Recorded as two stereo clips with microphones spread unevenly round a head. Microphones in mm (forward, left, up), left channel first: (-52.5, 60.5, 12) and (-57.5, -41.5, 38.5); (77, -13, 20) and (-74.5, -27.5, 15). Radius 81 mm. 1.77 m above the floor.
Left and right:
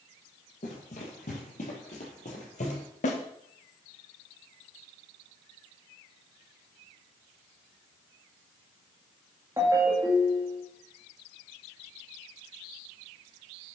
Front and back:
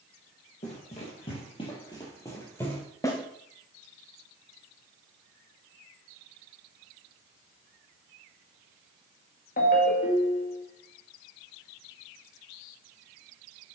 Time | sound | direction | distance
0.6 | running footsteps | 50° left | 3 m
3.0 | a snare drum | 75° left | 1.6 m
9.6 | a ringtone | 25° right | 2 m